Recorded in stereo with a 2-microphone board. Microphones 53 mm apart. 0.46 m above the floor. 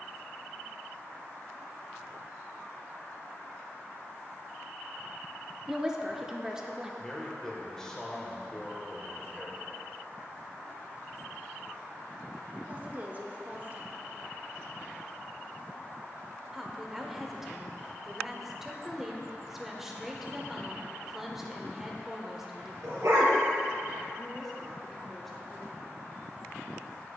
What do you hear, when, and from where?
5.7 s a woman speaking: 15° right (ahead or behind), 0.7 m
7.0 s a man speaking: 10° left (ahead or behind), 1.7 m
12.7 s a woman speaking: 35° right (ahead or behind), 1.0 m
16.5 s a woman speaking: 5° right (ahead or behind), 1.1 m
22.8 s a dog barking: 85° right, 2.5 m
24.2 s a woman speaking: centre (ahead or behind), 0.8 m